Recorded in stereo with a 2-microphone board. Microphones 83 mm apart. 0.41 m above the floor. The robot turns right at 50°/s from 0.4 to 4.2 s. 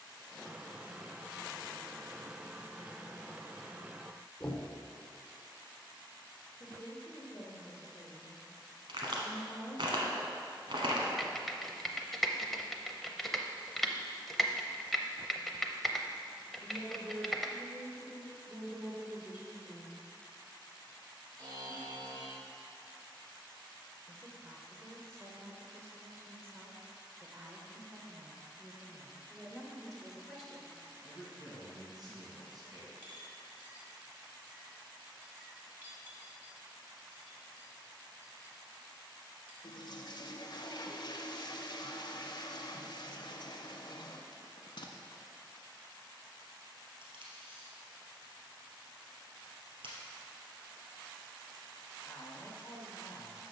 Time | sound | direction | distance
4.4 | knocking | 20° left (ahead or behind) | 0.7 m
6.6 | a woman speaking | 40° left (ahead or behind) | 1.5 m
8.9 | a crack | 75° right (ahead or behind) | 1.2 m
11.2 | typing on a keyboard | 5° left (ahead or behind) | 0.6 m
16.6 | a woman speaking | 20° right (ahead or behind) | 1.5 m
21.4 | a buzzer | 70° right (ahead or behind) | 2.5 m
24.1 | a woman speaking | 30° right (ahead or behind) | 1.3 m
29.3 | a woman speaking | centre (ahead or behind) | 1.7 m
31.0 | a man speaking | 55° right (ahead or behind) | 3 m
33.0 | a clink | 25° right (ahead or behind) | 1.8 m
39.6 | a toilet flushing | 55° left (ahead or behind) | 0.6 m
44.3 | a bell | 80° left | 0.9 m
47.0 | tape being pulled | 80° right | 1.9 m
52.0 | a man speaking | 25° left (ahead or behind) | 1.4 m